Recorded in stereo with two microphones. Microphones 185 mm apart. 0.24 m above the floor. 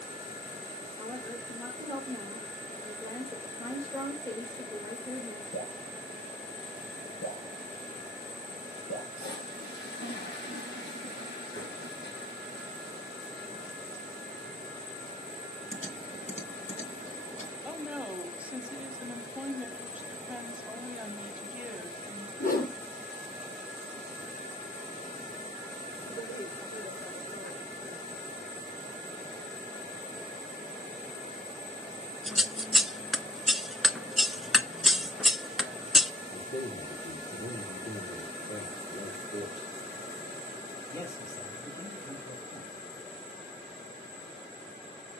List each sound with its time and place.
1.0 s a woman speaking: 15° left (ahead or behind), 3.5 m
5.5 s dripping: 75° left (ahead or behind), 5 m
9.2 s a toilet flushing: 70° left (ahead or behind), 3 m
15.7 s typing on a keyboard: 40° left (ahead or behind), 2.5 m
17.6 s a woman speaking: 5° right (ahead or behind), 1.0 m
22.4 s a whoosh: 50° left (ahead or behind), 2.5 m
26.0 s a woman speaking: 50° left (ahead or behind), 3 m
32.3 s scissors: centre (ahead or behind), 0.7 m
36.3 s a man speaking: 75° left (ahead or behind), 5 m
40.9 s a man speaking: 20° left (ahead or behind), 1.7 m